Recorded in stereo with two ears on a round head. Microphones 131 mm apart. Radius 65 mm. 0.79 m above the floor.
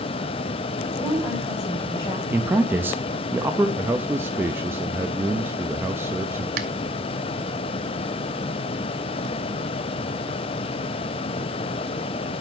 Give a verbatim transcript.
In practice, the upper... The house was spacious and had rooms for the house serfs and...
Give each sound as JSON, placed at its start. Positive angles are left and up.
{"t": 1.0, "sound": "a woman speaking", "side_deg": 15, "distance_m": 3.5}
{"t": 2.3, "sound": "a man speaking", "side_deg": -15, "distance_m": 0.8}
{"t": 3.8, "sound": "a man speaking", "side_deg": -15, "distance_m": 0.5}
{"t": 6.6, "sound": "a finger snap", "side_deg": -70, "distance_m": 1.7}